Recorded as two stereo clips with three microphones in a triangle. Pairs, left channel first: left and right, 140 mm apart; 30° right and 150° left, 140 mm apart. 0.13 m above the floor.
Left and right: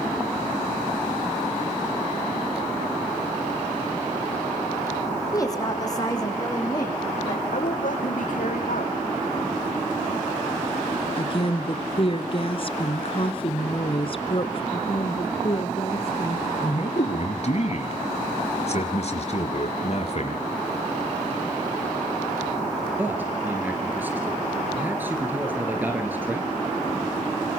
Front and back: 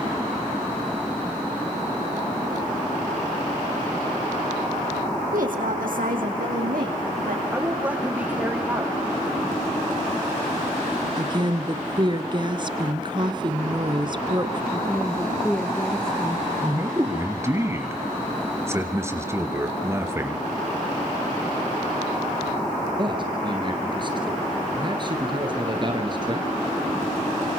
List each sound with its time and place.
5.3 s a woman speaking: 155° left, 6 m; by 7.4 s 150° left, 8.5 m
7.5 s a woman speaking: 75° left, 4.5 m
11.2 s a woman speaking: 115° left, 1.9 m
14.7 s a woman speaking: 55° left, 2 m
16.6 s a man speaking: 85° left, 2.5 m
23.0 s a man speaking: 165° right, 2.5 m